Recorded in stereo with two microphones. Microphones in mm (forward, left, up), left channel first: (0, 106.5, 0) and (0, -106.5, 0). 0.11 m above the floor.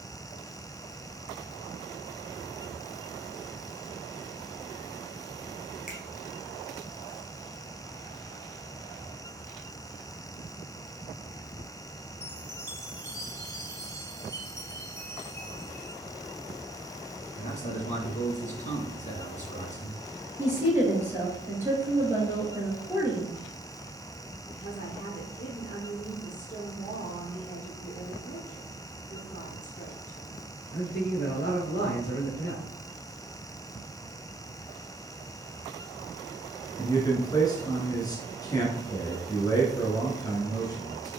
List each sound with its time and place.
5.9 s a finger snap: 45° left (ahead or behind), 1.7 m
12.2 s a chime: 55° left (ahead or behind), 1.2 m
17.4 s a man speaking: 35° left (ahead or behind), 2.0 m
20.4 s a woman speaking: 10° right (ahead or behind), 2.0 m
24.5 s a woman speaking: 40° left (ahead or behind), 1.6 m
30.7 s a man speaking: 60° left (ahead or behind), 2 m
36.8 s a man speaking: 20° left (ahead or behind), 1.6 m